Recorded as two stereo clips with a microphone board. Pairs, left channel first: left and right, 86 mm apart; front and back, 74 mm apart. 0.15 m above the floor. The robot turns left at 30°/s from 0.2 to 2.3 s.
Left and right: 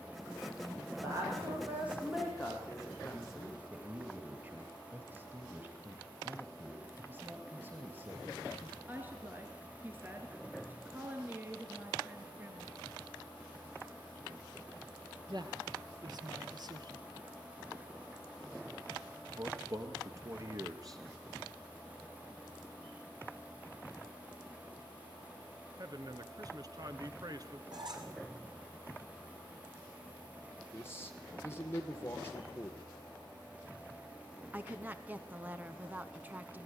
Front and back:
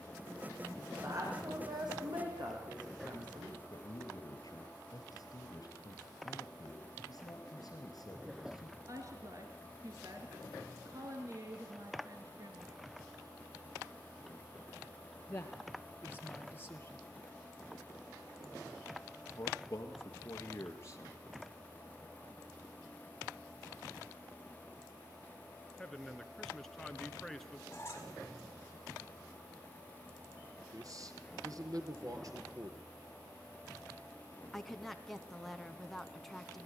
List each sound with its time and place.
1.0 s a woman speaking: 135° right, 10 m; by 3.6 s 175° right, 10 m
3.7 s a man speaking: 25° right, 3 m
8.9 s a woman speaking: 150° right, 2.5 m
15.3 s a woman speaking: 60° right, 3 m
19.4 s a man speaking: 50° right, 2.5 m
25.8 s a man speaking: 85° right, 1.8 m
27.7 s a squeak: 55° right, 4.5 m
30.7 s a man speaking: 150° left, 2.5 m
34.5 s a woman speaking: 80° right, 1.1 m